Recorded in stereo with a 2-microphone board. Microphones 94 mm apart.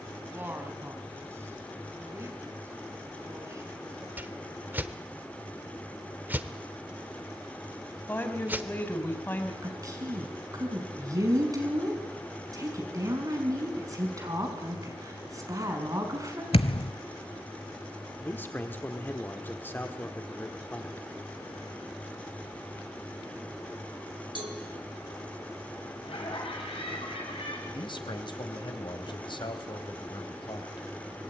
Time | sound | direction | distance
0.3 | a man speaking | 20° right (ahead or behind) | 4 m
4.2 | a whoosh | 20° right (ahead or behind) | 1.0 m
8.1 | a woman speaking | 20° left (ahead or behind) | 3.5 m
9.6 | a woman speaking | 35° right (ahead or behind) | 5 m
16.5 | a thud | 90° left | 0.9 m
18.2 | a man speaking | 20° left (ahead or behind) | 1.5 m
24.4 | a cowbell | 60° right (ahead or behind) | 3 m
26.0 | laughter | 75° left (ahead or behind) | 4.5 m
27.7 | a man speaking | 55° left (ahead or behind) | 2.5 m